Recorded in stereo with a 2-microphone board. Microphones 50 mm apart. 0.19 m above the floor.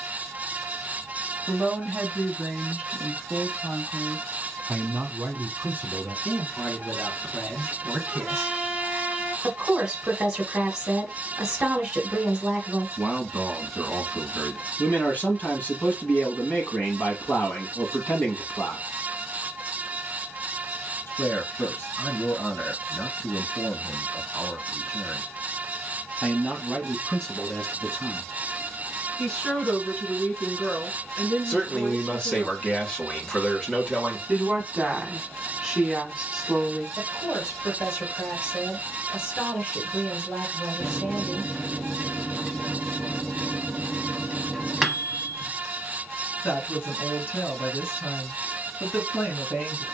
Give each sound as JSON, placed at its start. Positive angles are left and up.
{"t": 1.5, "sound": "a woman speaking", "side_deg": 5, "distance_m": 1.0}
{"t": 4.7, "sound": "a man speaking", "side_deg": -40, "distance_m": 1.2}
{"t": 6.2, "sound": "a man speaking", "side_deg": 20, "distance_m": 1.9}
{"t": 8.1, "sound": "a trumpet", "side_deg": -25, "distance_m": 0.9}
{"t": 9.4, "sound": "a woman speaking", "side_deg": -15, "distance_m": 1.3}
{"t": 13.0, "sound": "a man speaking", "side_deg": 0, "distance_m": 1.4}
{"t": 14.8, "sound": "a man speaking", "side_deg": 40, "distance_m": 1.2}
{"t": 21.1, "sound": "a man speaking", "side_deg": 55, "distance_m": 2.0}
{"t": 26.2, "sound": "a man speaking", "side_deg": 15, "distance_m": 1.0}
{"t": 29.2, "sound": "a woman speaking", "side_deg": 20, "distance_m": 2.0}
{"t": 31.4, "sound": "a man speaking", "side_deg": 15, "distance_m": 2.5}
{"t": 34.3, "sound": "a woman speaking", "side_deg": -15, "distance_m": 1.0}
{"t": 37.0, "sound": "a woman speaking", "side_deg": 55, "distance_m": 2.5}
{"t": 40.8, "sound": "a microwave", "side_deg": 0, "distance_m": 0.8}
{"t": 46.4, "sound": "a woman speaking", "side_deg": 50, "distance_m": 1.7}